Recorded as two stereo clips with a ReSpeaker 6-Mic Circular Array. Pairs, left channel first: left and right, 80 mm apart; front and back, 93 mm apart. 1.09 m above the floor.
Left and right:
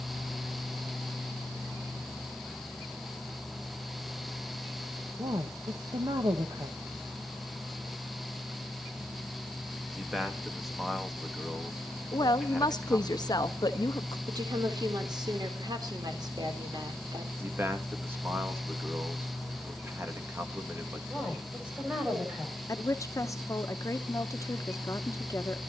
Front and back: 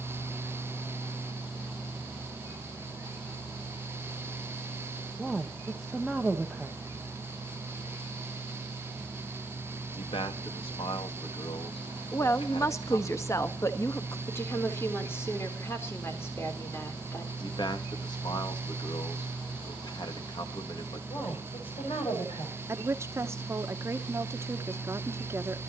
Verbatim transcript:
What? What's the matter with her? She basked in the smiles of the girls. Well, you must please yourself, but you have... But you come a few months sooner, perhaps we might have spared me that, but... He basked in the smiles of the girls, were patted and complimented by Kitty. What? What's the matter with her? At which festival a great multitude was gotten together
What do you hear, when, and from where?
5.2 s a woman speaking: 90° right, 1.4 m
9.9 s a man speaking: 5° right, 2.0 m
12.1 s a woman speaking: 60° left, 1.2 m
14.3 s a woman speaking: 65° right, 3.5 m
17.4 s a man speaking: 30° right, 2.0 m
21.1 s a woman speaking: 15° right, 6.5 m
22.7 s a woman speaking: 125° left, 0.9 m